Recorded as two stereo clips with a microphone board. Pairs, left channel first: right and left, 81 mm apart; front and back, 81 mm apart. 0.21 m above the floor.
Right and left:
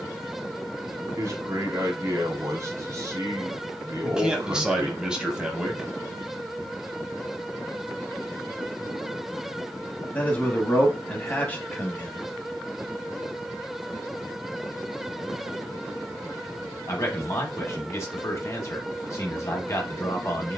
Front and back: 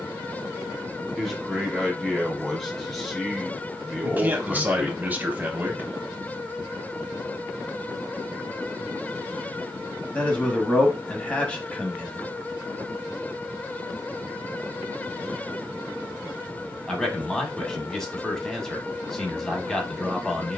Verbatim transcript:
his great idea was to see the you old can't decide it, Mister Fenwick. That is where the rope and hatchet come in. I reckon my question gets the first answer, seeing as I've got the drop on you.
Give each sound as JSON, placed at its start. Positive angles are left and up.
{"t": 1.2, "sound": "a man speaking", "azimuth_deg": 85, "distance_m": 1.6}
{"t": 4.0, "sound": "a man speaking", "azimuth_deg": 150, "distance_m": 1.0}
{"t": 10.1, "sound": "a man speaking", "azimuth_deg": -50, "distance_m": 1.1}
{"t": 16.9, "sound": "a man speaking", "azimuth_deg": -80, "distance_m": 1.1}